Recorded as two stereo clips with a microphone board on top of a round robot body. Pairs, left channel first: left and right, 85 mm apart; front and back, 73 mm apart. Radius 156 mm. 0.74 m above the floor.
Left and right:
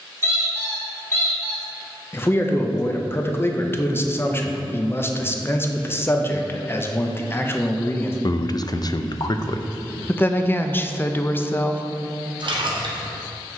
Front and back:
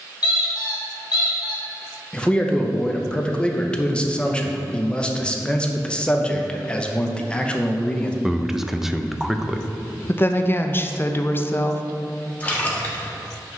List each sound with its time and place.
0.2 s a squeak: 30° left, 1.3 m
2.1 s a man speaking: 60° left, 0.9 m
8.2 s a man speaking: 95° left, 0.6 m
10.1 s a woman speaking: 40° left, 0.7 m
12.4 s a splash: 70° right, 1.2 m